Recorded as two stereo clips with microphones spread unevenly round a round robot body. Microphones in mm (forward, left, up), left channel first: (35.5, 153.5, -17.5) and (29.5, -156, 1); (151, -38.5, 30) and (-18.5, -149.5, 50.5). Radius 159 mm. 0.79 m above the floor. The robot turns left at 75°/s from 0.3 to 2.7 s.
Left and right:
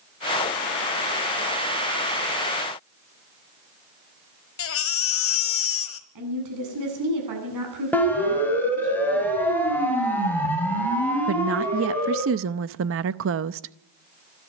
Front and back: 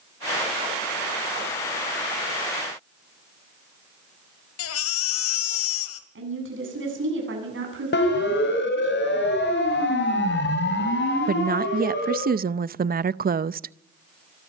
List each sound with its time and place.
4.6 s a baby crying: 40° left, 1.6 m
6.2 s a woman speaking: 125° right, 8.5 m
7.9 s a siren: 5° left, 5 m
11.3 s a woman speaking: 120° right, 0.7 m